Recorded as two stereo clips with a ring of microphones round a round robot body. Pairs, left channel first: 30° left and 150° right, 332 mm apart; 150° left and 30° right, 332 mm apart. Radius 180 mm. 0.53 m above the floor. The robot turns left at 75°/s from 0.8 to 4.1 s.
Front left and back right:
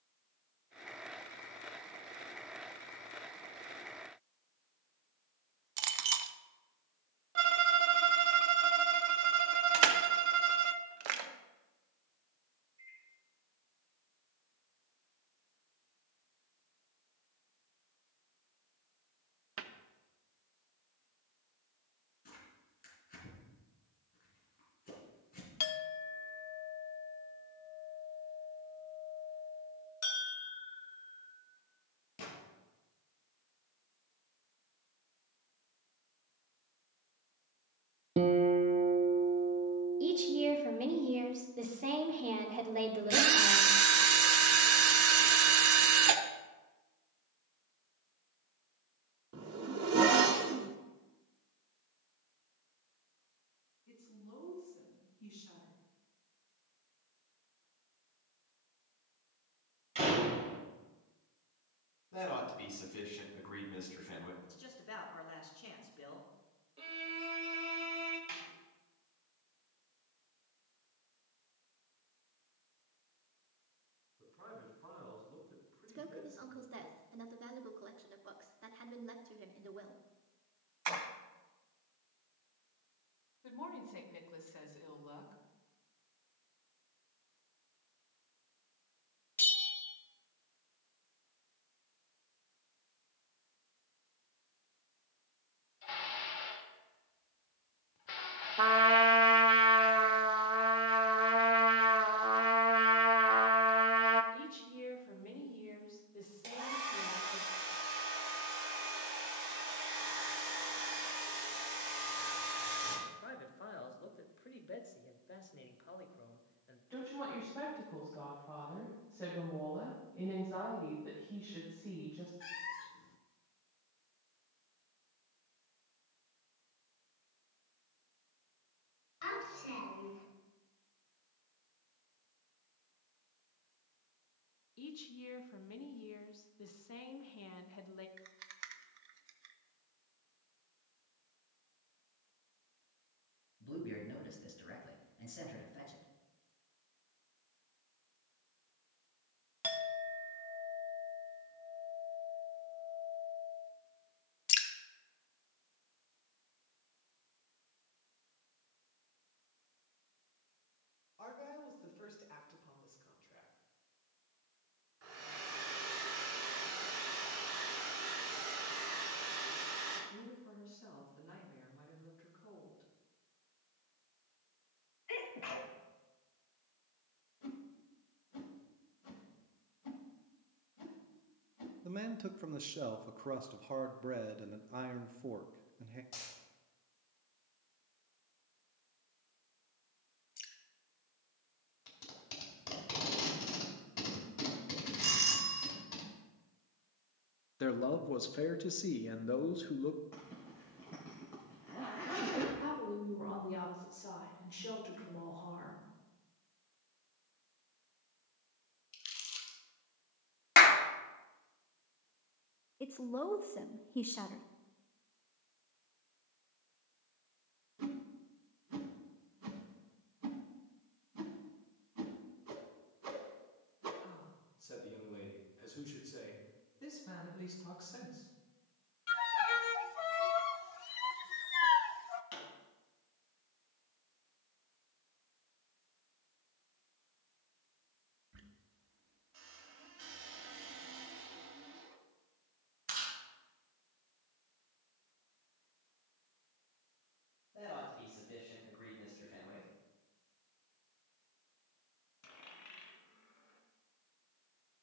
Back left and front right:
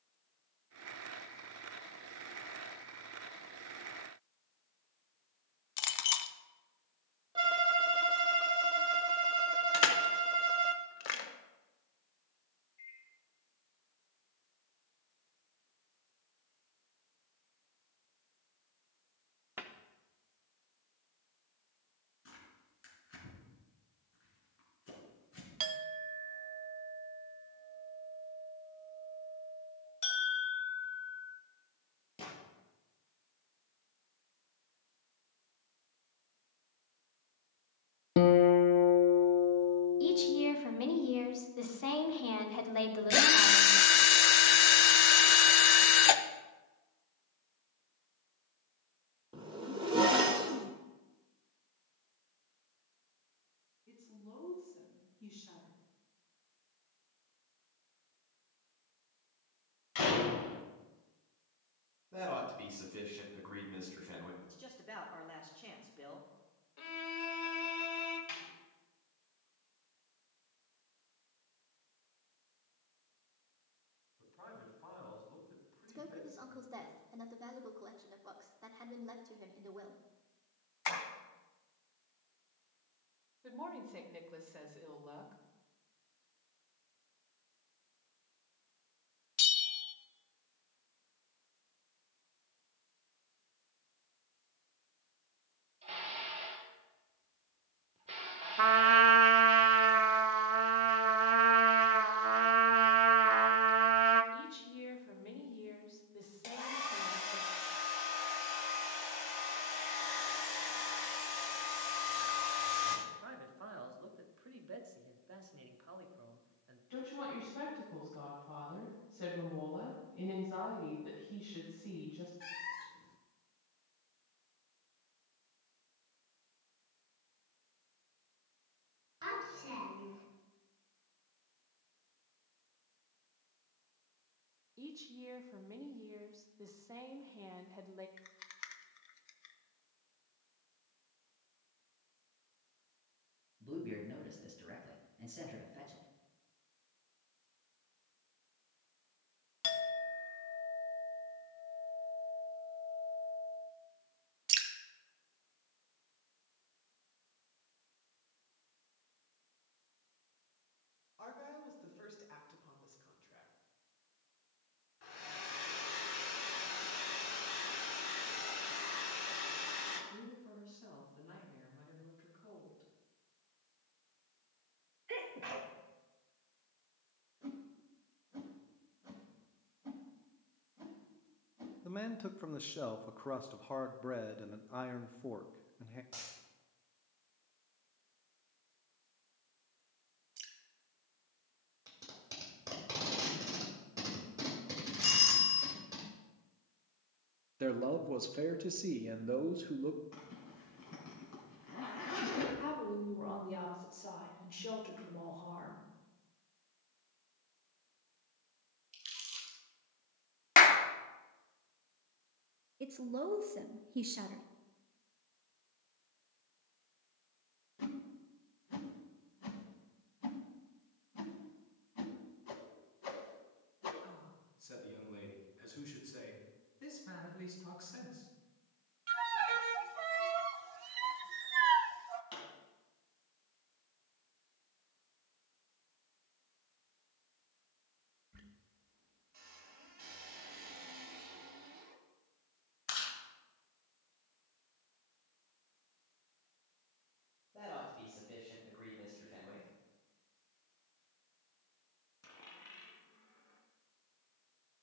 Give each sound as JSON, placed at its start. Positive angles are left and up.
{"t": 5.8, "sound": "a clink", "azimuth_deg": -175, "distance_m": 0.7}
{"t": 7.3, "sound": "a violin", "azimuth_deg": -110, "distance_m": 0.7}
{"t": 9.7, "sound": "crushing", "azimuth_deg": -155, "distance_m": 0.9}
{"t": 12.8, "sound": "a microwave", "azimuth_deg": 135, "distance_m": 2.5}
{"t": 19.6, "sound": "a cupboard door", "azimuth_deg": -110, "distance_m": 0.8}
{"t": 22.2, "sound": "tearing paper", "azimuth_deg": 95, "distance_m": 4.0}
{"t": 25.6, "sound": "a clink", "azimuth_deg": -10, "distance_m": 0.6}
{"t": 30.0, "sound": "a bell", "azimuth_deg": 75, "distance_m": 1.4}
{"t": 32.2, "sound": "a gunshot", "azimuth_deg": 75, "distance_m": 3.5}
{"t": 38.2, "sound": "a guitar", "azimuth_deg": 140, "distance_m": 0.5}
{"t": 40.0, "sound": "a woman speaking", "azimuth_deg": 145, "distance_m": 1.6}
{"t": 43.1, "sound": "a drill", "azimuth_deg": 160, "distance_m": 0.7}
{"t": 49.3, "sound": "a zipper", "azimuth_deg": -105, "distance_m": 1.3}
{"t": 53.9, "sound": "a woman speaking", "azimuth_deg": 80, "distance_m": 6.0}
{"t": 60.0, "sound": "a door slam", "azimuth_deg": 140, "distance_m": 2.5}
{"t": 62.1, "sound": "a man speaking", "azimuth_deg": 55, "distance_m": 4.0}
{"t": 64.4, "sound": "a man speaking", "azimuth_deg": 65, "distance_m": 1.7}
{"t": 66.8, "sound": "a violin", "azimuth_deg": 135, "distance_m": 1.4}
{"t": 68.3, "sound": "a snare drum", "azimuth_deg": 150, "distance_m": 3.5}
{"t": 74.2, "sound": "a man speaking", "azimuth_deg": 155, "distance_m": 4.5}
{"t": 75.9, "sound": "a woman speaking", "azimuth_deg": -105, "distance_m": 1.3}
{"t": 80.8, "sound": "tapping", "azimuth_deg": 165, "distance_m": 3.0}
{"t": 83.4, "sound": "a woman speaking", "azimuth_deg": 55, "distance_m": 2.0}
{"t": 89.4, "sound": "a bell", "azimuth_deg": 115, "distance_m": 0.6}
{"t": 95.8, "sound": "dishes clattering", "azimuth_deg": 40, "distance_m": 1.4}
{"t": 98.6, "sound": "a trumpet", "azimuth_deg": -75, "distance_m": 0.7}
{"t": 104.3, "sound": "a woman speaking", "azimuth_deg": 95, "distance_m": 2.5}
{"t": 106.4, "sound": "a hair dryer", "azimuth_deg": 150, "distance_m": 3.0}
{"t": 113.1, "sound": "a man speaking", "azimuth_deg": -10, "distance_m": 1.3}
{"t": 116.9, "sound": "a woman speaking", "azimuth_deg": 115, "distance_m": 3.0}
{"t": 122.4, "sound": "a cat meowing", "azimuth_deg": 85, "distance_m": 0.5}
{"t": 129.2, "sound": "a child speaking", "azimuth_deg": 50, "distance_m": 4.5}
{"t": 134.8, "sound": "a woman speaking", "azimuth_deg": 45, "distance_m": 1.1}
{"t": 138.2, "sound": "a rattle", "azimuth_deg": -170, "distance_m": 0.7}
{"t": 143.6, "sound": "a man speaking", "azimuth_deg": 40, "distance_m": 4.5}
{"t": 149.6, "sound": "a clink", "azimuth_deg": 130, "distance_m": 0.9}
{"t": 154.5, "sound": "dripping", "azimuth_deg": -5, "distance_m": 0.9}
{"t": 161.2, "sound": "a woman speaking", "azimuth_deg": 95, "distance_m": 3.0}
{"t": 165.0, "sound": "a hair dryer", "azimuth_deg": 165, "distance_m": 2.5}
{"t": 170.1, "sound": "a woman speaking", "azimuth_deg": 85, "distance_m": 5.5}
{"t": 175.1, "sound": "a sneeze", "azimuth_deg": 25, "distance_m": 1.4}
{"t": 177.4, "sound": "a whoosh", "azimuth_deg": 50, "distance_m": 1.9}
{"t": 181.8, "sound": "a man speaking", "azimuth_deg": -130, "distance_m": 0.7}
{"t": 186.1, "sound": "a dropped coin", "azimuth_deg": 55, "distance_m": 4.0}
{"t": 190.4, "sound": "dripping", "azimuth_deg": -30, "distance_m": 1.1}
{"t": 191.9, "sound": "tape being pulled", "azimuth_deg": 50, "distance_m": 2.5}
{"t": 195.0, "sound": "a doorbell", "azimuth_deg": 170, "distance_m": 1.8}
{"t": 197.6, "sound": "a man speaking", "azimuth_deg": 15, "distance_m": 0.8}
{"t": 200.1, "sound": "a zipper", "azimuth_deg": 115, "distance_m": 3.0}
{"t": 202.6, "sound": "a woman speaking", "azimuth_deg": 90, "distance_m": 2.0}
{"t": 208.9, "sound": "crumpling", "azimuth_deg": 40, "distance_m": 2.5}
{"t": 210.6, "sound": "a clap", "azimuth_deg": 85, "distance_m": 1.1}
{"t": 212.8, "sound": "a woman speaking", "azimuth_deg": -50, "distance_m": 0.8}
{"t": 217.8, "sound": "a whoosh", "azimuth_deg": 170, "distance_m": 1.3}
{"t": 224.0, "sound": "a man speaking", "azimuth_deg": 110, "distance_m": 4.5}
{"t": 229.1, "sound": "a violin", "azimuth_deg": -5, "distance_m": 0.6}
{"t": 232.3, "sound": "a pop", "azimuth_deg": 75, "distance_m": 4.0}
{"t": 238.3, "sound": "a squeak", "azimuth_deg": -95, "distance_m": 1.0}
{"t": 242.9, "sound": "chewing", "azimuth_deg": 145, "distance_m": 1.7}
{"t": 247.5, "sound": "a man speaking", "azimuth_deg": 60, "distance_m": 3.5}
{"t": 252.2, "sound": "a dropped coin", "azimuth_deg": 70, "distance_m": 2.5}